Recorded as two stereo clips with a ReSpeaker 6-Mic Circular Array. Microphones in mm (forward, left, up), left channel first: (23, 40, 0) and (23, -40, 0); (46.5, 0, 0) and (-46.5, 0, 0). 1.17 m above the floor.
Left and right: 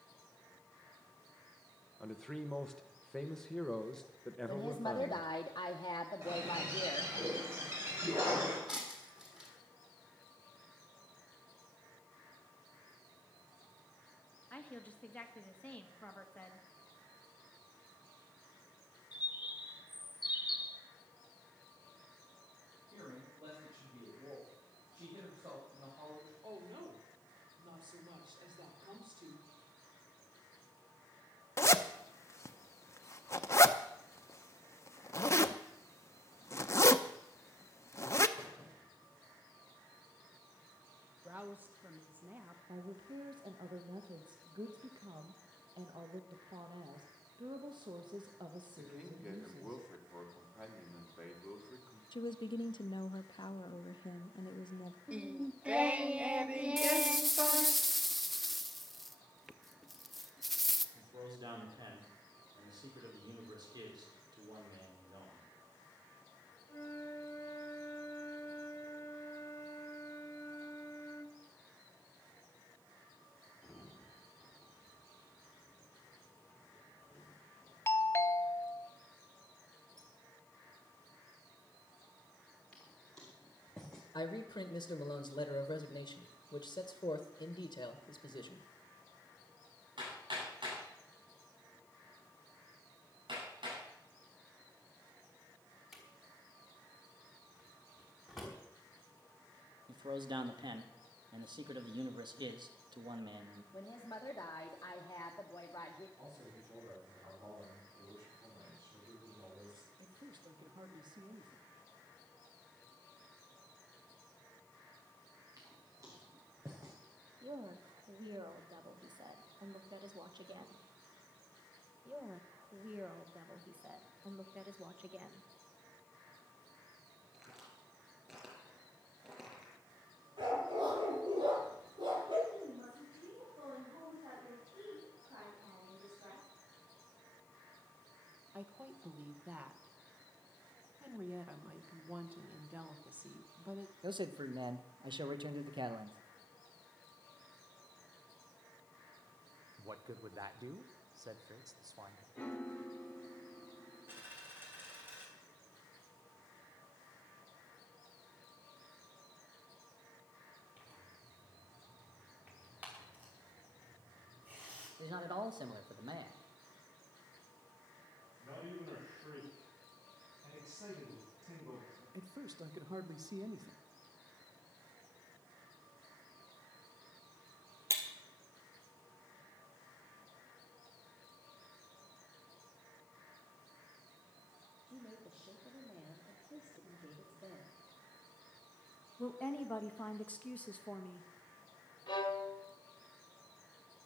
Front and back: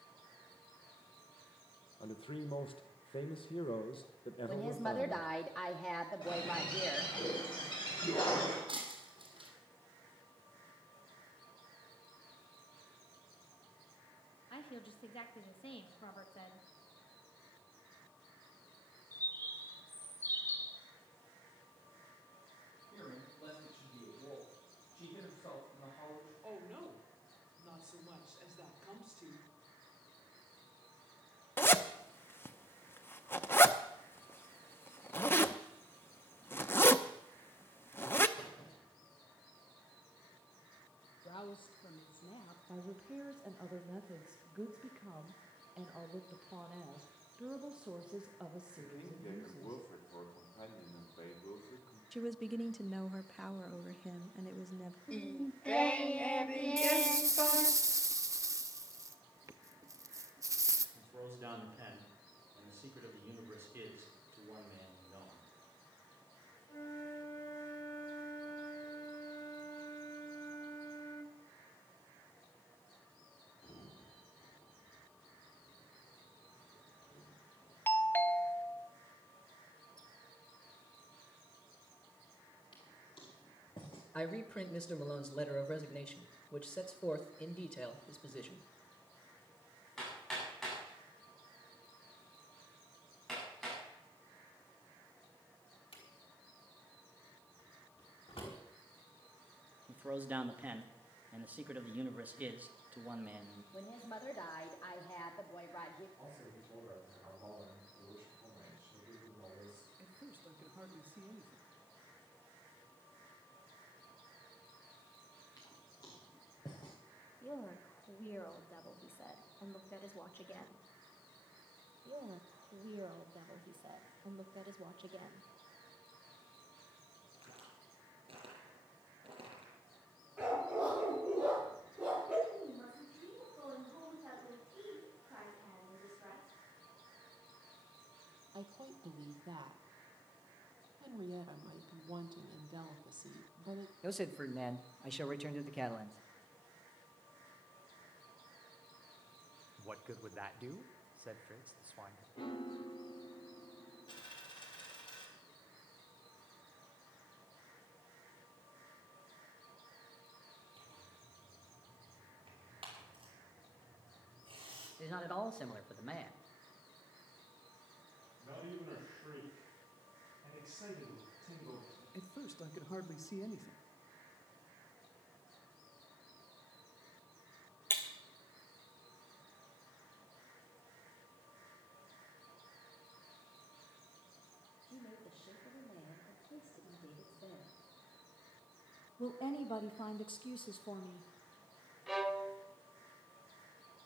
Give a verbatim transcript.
On the three most famous heroes that ever When his mother died, I had the boy right here. I feel just exactly the same, Robert said. Hearing, lest it should be a wolf, she hid herself in the hollow. Oh no, not so much as that comes to. Roused from his nap, by repairs and other methods, goods become, and are looked upon as, durable sources of a city. She was beginning to know her power over him, and it was never. It throws down the pen, and the secret of the universe is, to one man, known. I reprint Mister Malone's letter of resignation, which sets forth in detail his position. He throws down the pen, and the secret of the universe is, to one man. When his mother died, I had the boy right here. Also, he told her how Mullen, the worshipful man, she was always. At first, I could hardly see anything. You're a queer old devil, he said, and looked at his watch again. You're a queer old devil, he said, and looked at his watch again. You must be beautiful and home without your teeth, cried Anne in distress. I quite believe that. Henrietta might be wanting in delicacy, but it... No, said Ferdinand. I shall return to the Catalans. What good would that do? Said Fritz, the swineherd. It is not at all similar for the man. Not even a shriek. An excited tingle. At first, I could hardly see anything. Will anybody find excuses for me?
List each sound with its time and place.
2.0 s a man speaking: 5° left, 1.2 m
4.5 s a woman speaking: 70° left, 1.0 m
6.2 s a bird: 30° right, 7 m
8.7 s breaking glass: 170° right, 3 m
14.5 s a woman speaking: 20° left, 1.7 m
19.1 s a bird: 65° left, 1.5 m
22.9 s a man speaking: 45° right, 6.5 m
26.4 s a woman speaking: 100° right, 3.5 m
31.6 s a zipper: 55° left, 0.7 m
38.4 s a squeak: 40° right, 3.5 m
41.2 s a woman speaking: 25° right, 0.9 m
42.7 s a woman speaking: 100° right, 1.3 m
48.8 s a man speaking: 10° right, 3 m
52.1 s a woman speaking: 90° left, 0.7 m
55.1 s singing: 55° right, 0.6 m
56.8 s a rattle: straight behind, 0.7 m
61.0 s a man speaking: 115° right, 4.5 m
66.7 s a flute: 35° left, 1.8 m
73.6 s a sliding door: 10° left, 5 m
77.9 s a doorbell: 55° left, 0.6 m
80.0 s a squeak: 130° right, 1.8 m
82.7 s footsteps: 10° left, 5 m; by 84.0 s 5° left, 4 m
84.1 s a man speaking: 70° left, 1.4 m
90.0 s hammering: 85° right, 8 m
95.9 s a drawer: straight ahead, 5.5 m
99.9 s a man speaking: 105° right, 1.6 m
103.7 s a woman speaking: 40° left, 1.4 m
106.2 s a man speaking: 115° right, 10 m
110.0 s a man speaking: 110° right, 1.9 m
115.6 s footsteps: 50° right, 5 m; by 116.9 s 35° right, 4.5 m
117.4 s a woman speaking: 65° right, 1.6 m
122.0 s a woman speaking: 160° right, 1.3 m
127.3 s a crack: 175° right, 6 m
130.4 s a dog barking: 100° right, 5 m
132.5 s a woman speaking: 100° right, 6 m
138.5 s a woman speaking: 155° right, 1.3 m
144.0 s a man speaking: 90° right, 1.0 m
149.8 s a man speaking: 110° right, 1.0 m
152.4 s a piano: 20° left, 1.0 m
154.1 s a dropped coin: 25° right, 3 m
160.8 s tearing paper: 160° right, 5.5 m
165.0 s a man speaking: 80° right, 1.6 m
168.4 s a man speaking: 125° right, 7.5 m
172.1 s a man speaking: 55° right, 1.2 m
177.9 s breaking glass: 55° right, 1.7 m
184.9 s a woman speaking: 10° right, 2.0 m
189.2 s a woman speaking: 20° left, 1.5 m
192.1 s a violin: 90° left, 1.2 m